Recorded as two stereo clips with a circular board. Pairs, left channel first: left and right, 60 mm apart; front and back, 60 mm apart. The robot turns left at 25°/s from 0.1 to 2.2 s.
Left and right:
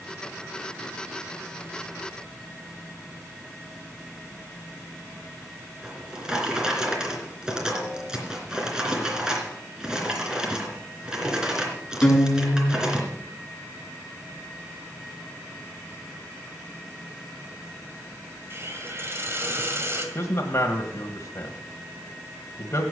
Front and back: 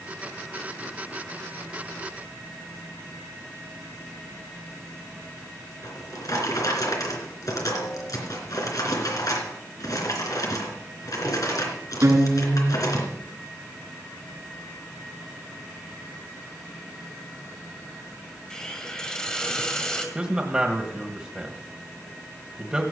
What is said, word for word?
Does not matter if you understand. It does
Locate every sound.
5.8 s a drawer: 15° right, 3 m
12.0 s a guitar: 160° left, 2.5 m
18.5 s a hiss: 70° right, 2 m
20.1 s a man speaking: 115° left, 1.5 m